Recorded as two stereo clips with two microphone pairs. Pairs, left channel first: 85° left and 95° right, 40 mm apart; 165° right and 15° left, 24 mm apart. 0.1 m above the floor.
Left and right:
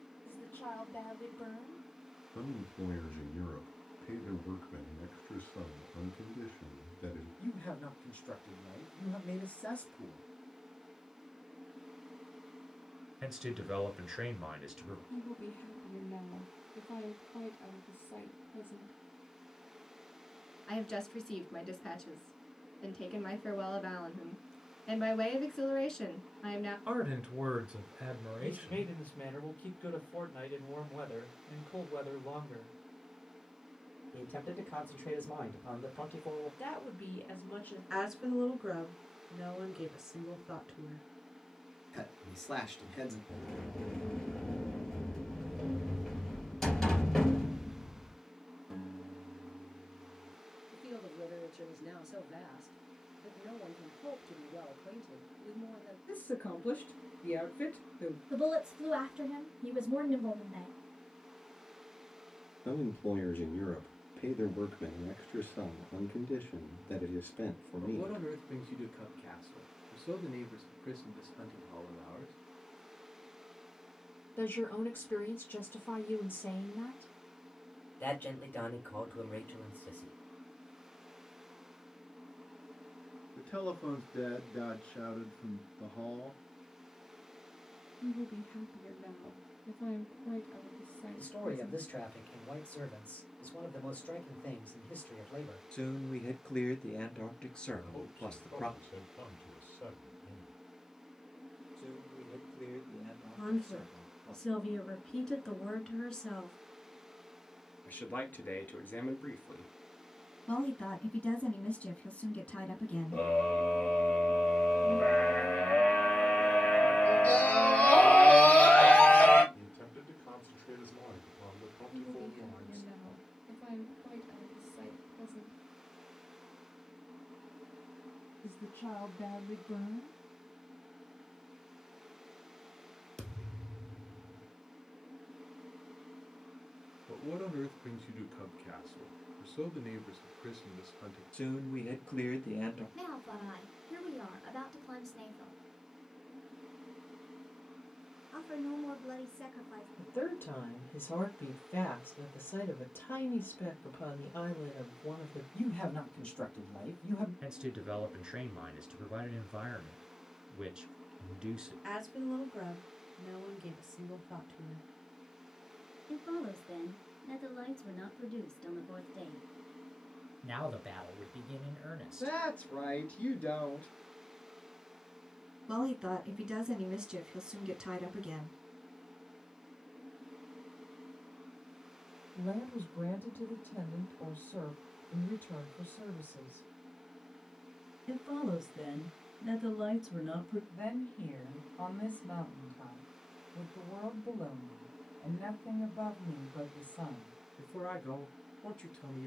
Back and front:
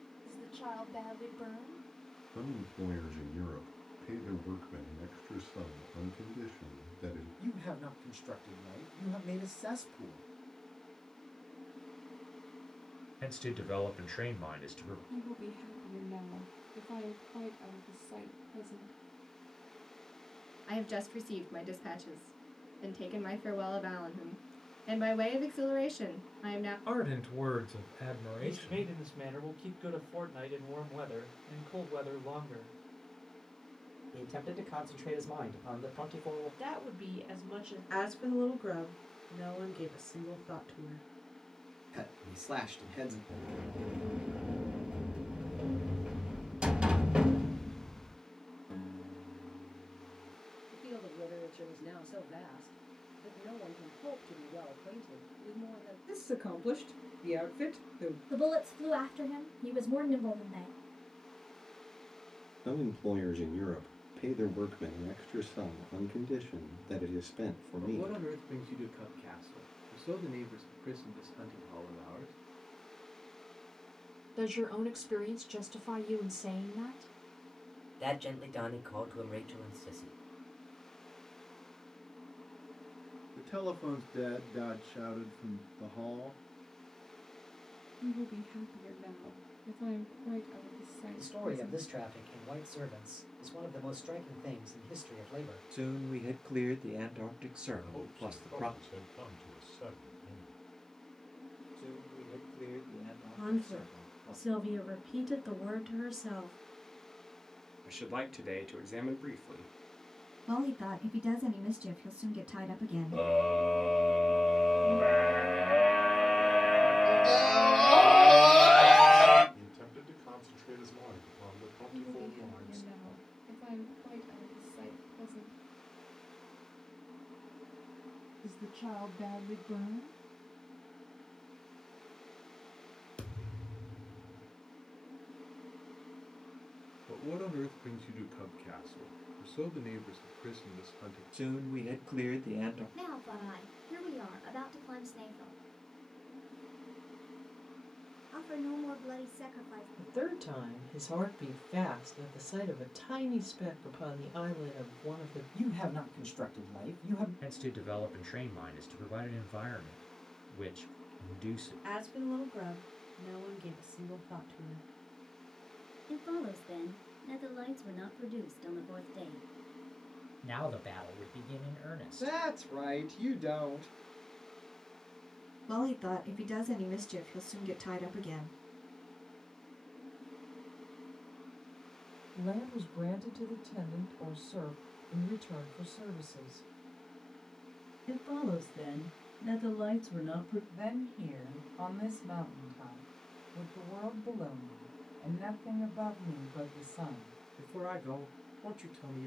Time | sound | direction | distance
0.2 | a woman speaking | 105° left | 3 m
2.4 | a man speaking | 75° left | 1.6 m
7.4 | a man speaking | 80° left | 1.9 m
13.2 | a man speaking | 175° right | 1.3 m
15.1 | a woman speaking | 100° left | 3 m
20.7 | a woman speaking | 125° left | 1.1 m
26.9 | a man speaking | 85° right | 1.1 m
28.4 | a man speaking | 50° left | 2.5 m
34.1 | a man speaking | 125° left | 2.5 m
36.6 | a woman speaking | 55° left | 2.5 m
37.9 | a woman speaking | 145° right | 1.1 m
41.9 | a man speaking | straight ahead | 2.0 m
43.3 | a sliding door | 5° left | 2 m
48.7 | a guitar | 155° right | 1.1 m
50.7 | a woman speaking | straight behind | 2 m
56.1 | a woman speaking | 90° left | 2 m
58.3 | a woman speaking | 40° right | 1.7 m
62.6 | a man speaking | 115° left | 2.5 m
67.8 | a man speaking | 10° left | 1.4 m
74.4 | a woman speaking | 100° left | 2.5 m
78.0 | a man speaking | 110° left | 3 m
83.4 | a man speaking | 110° left | 1.2 m
88.0 | a woman speaking | 90° left | 1.3 m
91.2 | a man speaking | 45° left | 3 m
95.7 | a man speaking | 25° left | 1.5 m
97.7 | a man speaking | 105° left | 3 m
101.8 | a man speaking | 165° left | 1.8 m
103.4 | a woman speaking | 50° left | 1.6 m
107.8 | a man speaking | 90° left | 1.6 m
110.5 | a woman speaking | 30° left | 3 m
113.1 | a scream | 125° left | 2.5 m
119.5 | a man speaking | 100° left | 3 m
121.9 | a woman speaking | 15° right | 2 m
128.4 | a woman speaking | 100° left | 1.9 m
133.2 | a thud | 165° left | 0.9 m
137.1 | a man speaking | 165° left | 1.4 m
141.3 | a man speaking | 30° left | 1.8 m
142.9 | a woman speaking | straight ahead | 1.6 m
148.3 | a woman speaking | 35° left | 1.4 m
150.0 | a woman speaking | 95° left | 2.5 m
155.5 | a man speaking | 140° left | 2.5 m
157.4 | a man speaking | 140° right | 1.2 m
161.8 | a woman speaking | 15° right | 2 m
166.1 | a woman speaking | 95° left | 1.1 m
170.4 | a man speaking | 160° right | 1.2 m
172.2 | a woman speaking | 85° left | 1.7 m
175.7 | a woman speaking | 145° right | 1.5 m
182.3 | a woman speaking | 115° left | 3 m
188.1 | a woman speaking | 175° right | 1.8 m
190.7 | a woman speaking | 40° left | 2.5 m
197.6 | a man speaking | 35° left | 1.4 m